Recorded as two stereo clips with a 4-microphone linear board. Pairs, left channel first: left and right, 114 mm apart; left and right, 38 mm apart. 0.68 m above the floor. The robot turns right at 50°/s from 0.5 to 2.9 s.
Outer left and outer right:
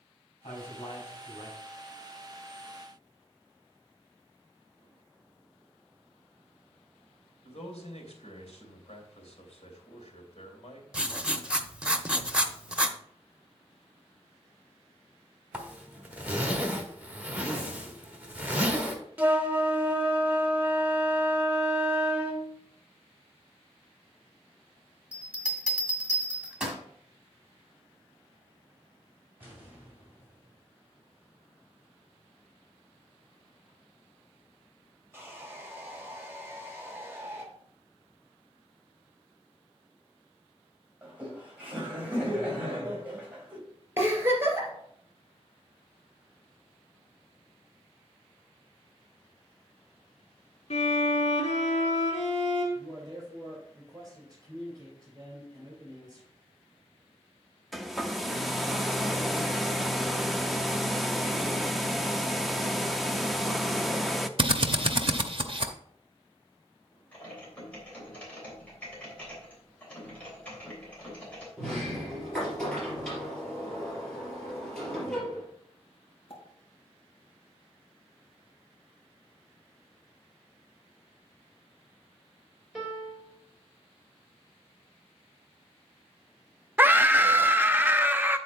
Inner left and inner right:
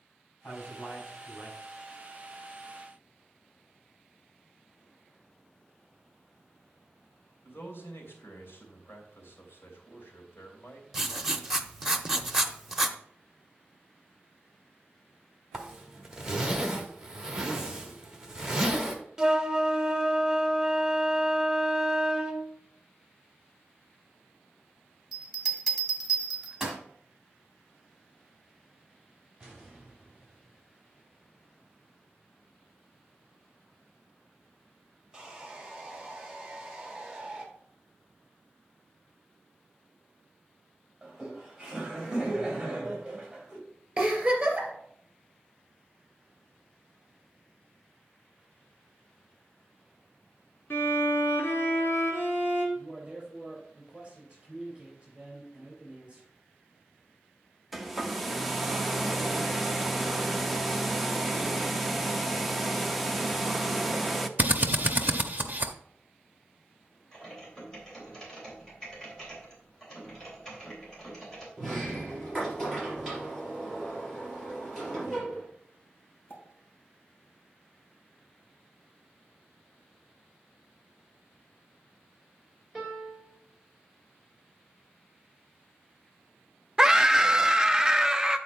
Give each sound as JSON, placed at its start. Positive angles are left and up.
{"t": 0.4, "sound": "a man speaking", "azimuth_deg": 75, "distance_m": 5.0}
{"t": 7.4, "sound": "a man speaking", "side_deg": 75, "distance_m": 3.0}
{"t": 10.9, "sound": "writing", "side_deg": -10, "distance_m": 0.7}
{"t": 15.5, "sound": "a zipper", "side_deg": -15, "distance_m": 1.2}
{"t": 19.2, "sound": "a flute", "side_deg": -15, "distance_m": 0.9}
{"t": 25.1, "sound": "a bell", "side_deg": -10, "distance_m": 1.7}
{"t": 29.4, "sound": "an explosion", "side_deg": -15, "distance_m": 3.0}
{"t": 35.1, "sound": "sawing", "side_deg": -20, "distance_m": 1.4}
{"t": 41.0, "sound": "laughter", "side_deg": -15, "distance_m": 4.0}
{"t": 44.0, "sound": "a giggle", "side_deg": -20, "distance_m": 2.0}
{"t": 50.7, "sound": "a violin", "side_deg": 75, "distance_m": 3.0}
{"t": 52.8, "sound": "a man speaking", "side_deg": -30, "distance_m": 3.5}
{"t": 57.7, "sound": "a hair dryer", "side_deg": 0, "distance_m": 0.5}
{"t": 64.4, "sound": "a drill", "side_deg": -50, "distance_m": 0.6}
{"t": 67.1, "sound": "typing on a keyboard", "side_deg": 15, "distance_m": 3.0}
{"t": 71.6, "sound": "a sliding door", "side_deg": 5, "distance_m": 4.0}
{"t": 76.3, "sound": "a pop", "side_deg": 60, "distance_m": 3.0}
{"t": 82.8, "sound": "a piano", "side_deg": 0, "distance_m": 3.0}
{"t": 86.8, "sound": "a scream", "side_deg": -15, "distance_m": 0.5}